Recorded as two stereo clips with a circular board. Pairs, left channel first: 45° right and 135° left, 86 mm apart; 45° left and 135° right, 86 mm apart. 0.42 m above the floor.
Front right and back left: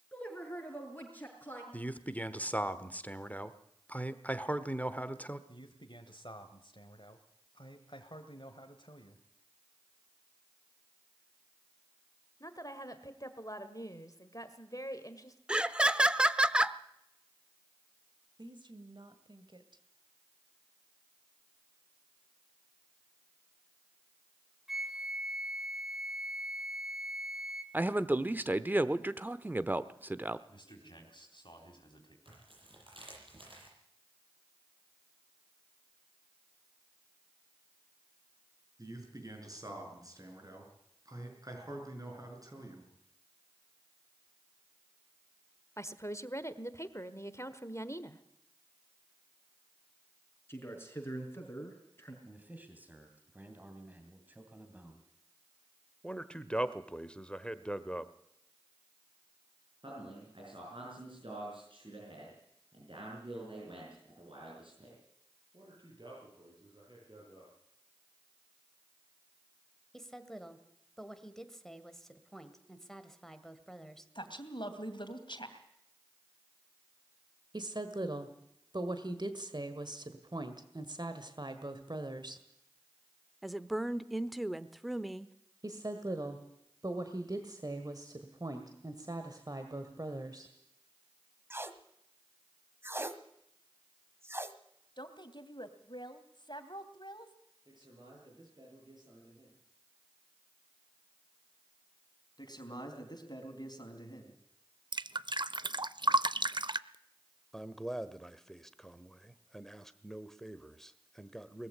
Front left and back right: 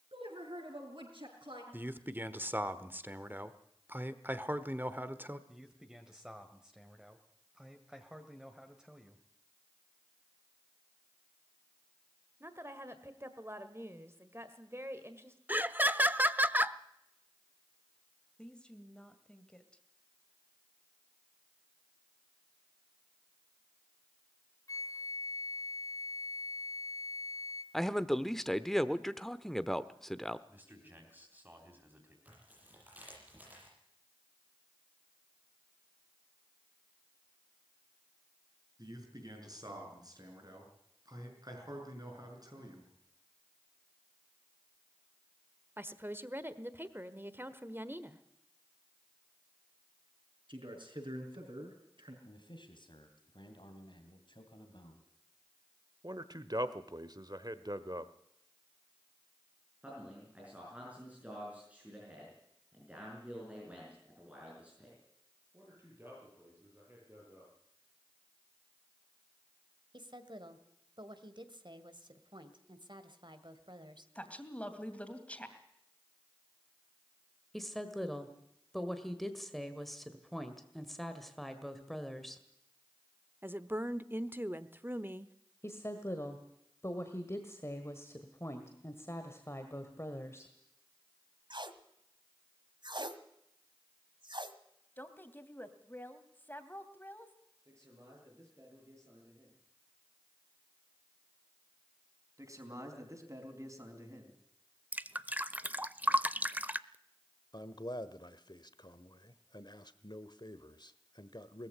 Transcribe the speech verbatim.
Who ever heard of a woodchuck climb? The youth began to sob and stammered out, I, I hardly know how to tell you. The youth began to sob and stammered out, I, I hardly know how to tell you. Not that I haven't picked up a lot of news and got some very interesting... Please do not think it. I haven't the least idea what you're talking about, said Al. Mister Jenks saw his hesitation. The youth began to sob and stammered out, I, I hardly know how to tell you. I suppose you read it in the paper in the account from Yanina. She darts hither and thither. When the fish is served, the Grand Army man will choke on a bone. One or two doubtful places I had dug up. Suddenly, I saw Hansen's dogs shoot ahead, and downhill they went at the wildest pace. One or two doubtful places I had dug up. He said little, but what he did say was to the point and satisfied both brothers. Such a lovely little chap. He said little, but what he did say was to the point and satisfied both brothers. As it burned into and through me, he said little, but what he did say was to the point and satisfied both brothers. Don't they give you a thrill? Several thrills? Dick surmised that this bed would be assigned to him. Dick surmised that this bed would be assigned to him. I'm glad that I faced Conway and asked no favors and got rid of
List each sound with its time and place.
0.1 s a woman speaking: 120° right, 5.5 m; by 1.6 s 115° right, 6.5 m
1.7 s a man speaking: 95° right, 1.2 m
5.5 s a man speaking: 55° right, 1.5 m
12.4 s a woman speaking: 80° right, 1.5 m
15.5 s laughter: 165° right, 0.8 m
18.4 s a woman speaking: 125° left, 2 m
24.7 s a flute: 50° left, 1.0 m
27.7 s a man speaking: 125° left, 0.8 m
30.5 s a man speaking: 65° right, 3.5 m
32.2 s tearing paper: 155° left, 9.5 m
38.8 s a man speaking: straight behind, 6.5 m
45.8 s a woman speaking: 80° right, 1.2 m
50.5 s a man speaking: 110° right, 5.5 m
52.2 s a man speaking: 65° left, 3 m
56.0 s a man speaking: 120° right, 1.2 m
59.8 s a man speaking: 150° left, 5.5 m
65.5 s a man speaking: 160° left, 8.5 m
69.9 s a woman speaking: 130° right, 1.9 m
74.2 s a woman speaking: 30° right, 2.5 m
77.5 s a woman speaking: 135° left, 1.8 m
83.4 s a woman speaking: 135° right, 0.8 m
85.6 s a woman speaking: 100° left, 1.7 m
91.5 s tape being pulled: 165° right, 1.2 m
95.0 s a woman speaking: 20° right, 2.0 m
97.7 s a man speaking: 170° left, 9 m
102.4 s a man speaking: 85° right, 4 m
104.9 s dripping: 155° left, 0.6 m
107.5 s a man speaking: 40° left, 1.2 m